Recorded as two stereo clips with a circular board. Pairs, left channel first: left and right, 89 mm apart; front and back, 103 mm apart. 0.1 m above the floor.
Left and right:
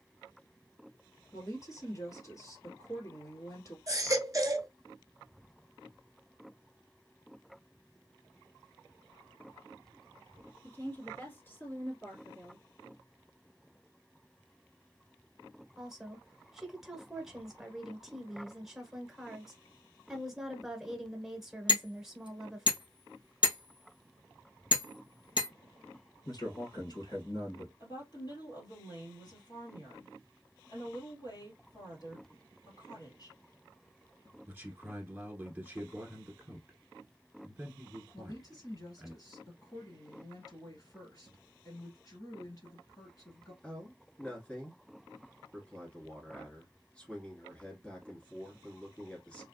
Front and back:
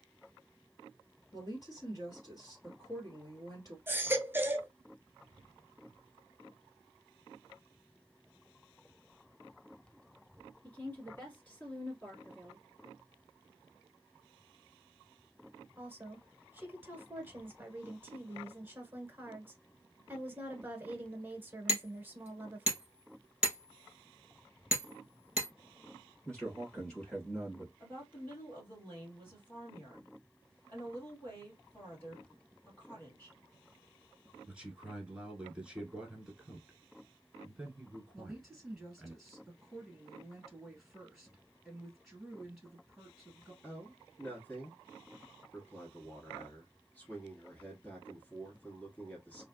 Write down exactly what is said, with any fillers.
Mellitus and Justus accordingly went to... He came to the best saloon of Barkerville. Also, she could tell fortunes by reading tea leaves and shuffling cards, and was not above aiding the maidservants in their small love of... Mister Hawkins would have none but... About the middle of the lane was a farmyard, and a little way farther, a cottage. But she cried loudly that she had brought him the coat. And then he grew quiet. Mellitus and Justus and... accordingly went away first, and withdrew into the parts of... Go- oh, nothing, replied the water adder, swinging her head back and forth and looking at the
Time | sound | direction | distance
1.3 | a woman speaking | 45° left | 2.5 m
3.9 | a baby crying | 120° right | 0.6 m
10.6 | a woman speaking | 55° left | 1.7 m
15.8 | a woman speaking | 165° right | 1.2 m
21.7 | hammering | 100° left | 1.9 m
26.2 | a man speaking | 80° left | 2.0 m
27.8 | a woman speaking | 65° left | 2.5 m
34.5 | a man speaking | 110° right | 1.3 m
38.1 | a woman speaking | 95° left | 2 m
43.6 | a man speaking | 35° left | 1.1 m